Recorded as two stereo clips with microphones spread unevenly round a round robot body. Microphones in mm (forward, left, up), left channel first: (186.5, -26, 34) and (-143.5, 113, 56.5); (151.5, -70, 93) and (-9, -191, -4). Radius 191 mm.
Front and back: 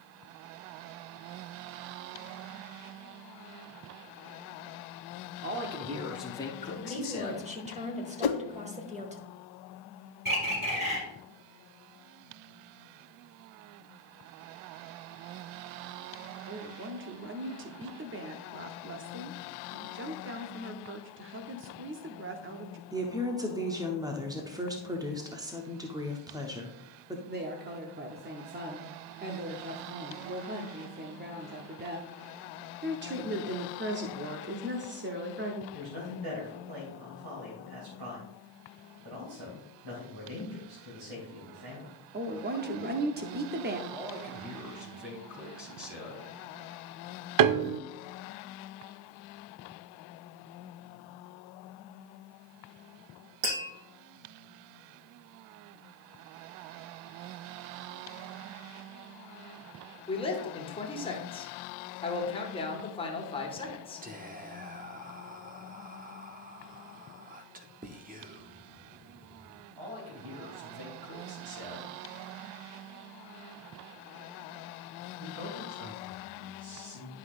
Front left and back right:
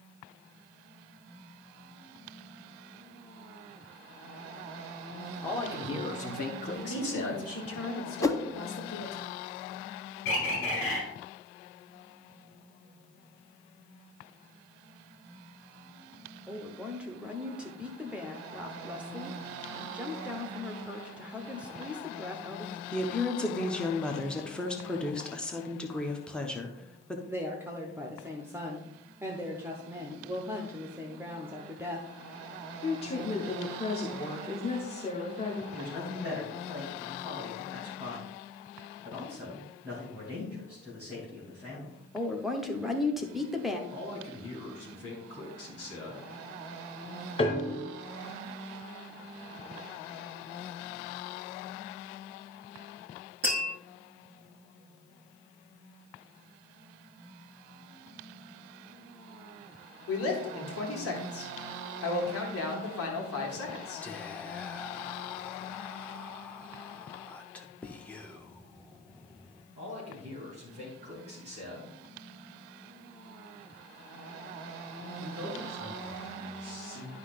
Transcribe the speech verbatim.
All I can hear are some faint clicks and sounds. She turned and stalked across the field. We're going to run you to beat the band, laughed Leslie. She jumped down from her perch to hug and squeeze the breath out of her. The appearance of these young mothers at first produced a sudden degree of pleasure, but they are colored by the same sun, and their just men will hunt in the same grounds after death. Your treatment in the present work is necessarily frightening. There's nothing better than playing on Holly when that's crime, but also nothing more dangerous to the safety of the family. Oh, we're going to run you to beat the band. All I can hear are some faint clicks and sounds. We lift in twenty seconds. I will count down the final five seconds. Dare to be you. All I can hear are some faint clicks and sound.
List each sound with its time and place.
5.4 s a man speaking: 160° left, 1.4 m; by 7.5 s 5° right, 1.9 m
6.8 s a woman speaking: 85° left, 1.7 m
8.2 s a whoosh: 30° right, 0.7 m
10.2 s a bird: 95° left, 4.5 m
16.5 s a woman speaking: 170° right, 0.8 m
22.9 s a woman speaking: 130° right, 0.9 m
27.3 s a woman speaking: 155° right, 0.8 m
32.8 s a woman speaking: 120° left, 0.9 m
35.7 s a man speaking: 150° left, 2.5 m
42.1 s a woman speaking: 165° right, 0.8 m
43.9 s a man speaking: 70° left, 2.5 m
47.4 s a piano: 120° left, 0.5 m
53.4 s tapping: 155° left, 4.5 m
60.1 s a woman speaking: 45° left, 1.8 m
64.0 s whispering: 170° right, 0.7 m
69.8 s a man speaking: 165° left, 3 m
75.2 s a man speaking: 115° left, 3.5 m